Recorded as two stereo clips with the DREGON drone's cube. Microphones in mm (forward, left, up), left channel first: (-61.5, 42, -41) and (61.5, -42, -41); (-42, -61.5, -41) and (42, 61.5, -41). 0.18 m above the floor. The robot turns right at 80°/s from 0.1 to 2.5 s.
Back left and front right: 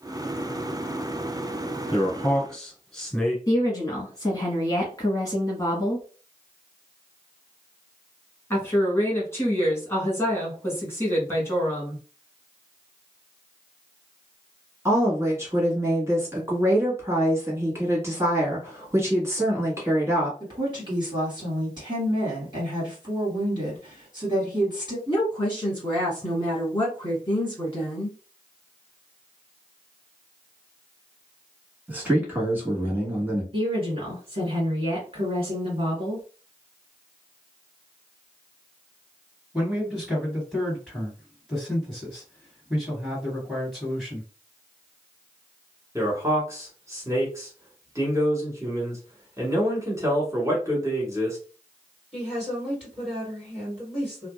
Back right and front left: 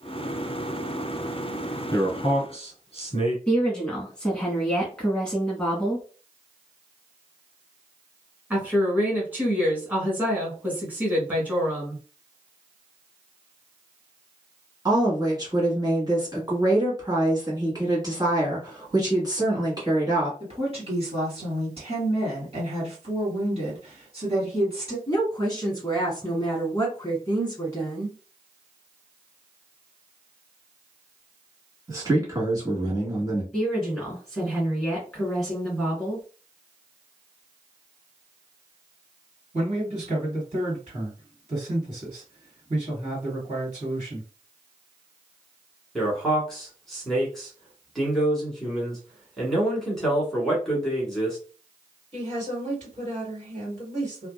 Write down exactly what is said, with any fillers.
There are hawks, snakes. The original, said Henriette, caressing the bauble. After a reign of two years, Ahaziah was succeeded by Joram. All of which would have made this a greater prize than he could desire, which he had certainly carried off. The Portuguese lost only ten men and had four wounded, so that he had still... No questions were asked, no matter what queer things were done. The streetcars were running on the... The original, said Henriette, caressing the bauble. When we have discovered the third term, the synthesis, we shall have the required solution. There are hawks, snakes, dingoes, and humans, and no one can tell for what good they exist. She has only to put out her hand the least little.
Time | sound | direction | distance
1.9 | a man speaking | 175° right | 1.4 m
3.5 | a woman speaking | 160° left | 1.2 m
8.5 | a woman speaking | 110° left | 1.2 m
14.8 | a woman speaking | 20° left | 1.2 m
20.4 | a woman speaking | 20° left | 1.7 m
25.1 | a woman speaking | 160° right | 1.1 m
31.9 | a man speaking | 25° left | 1.2 m
33.5 | a woman speaking | 40° right | 1.9 m
39.5 | a man speaking | 45° left | 1.9 m
46.0 | a man speaking | 40° right | 1.1 m
52.1 | a woman speaking | 40° left | 1.9 m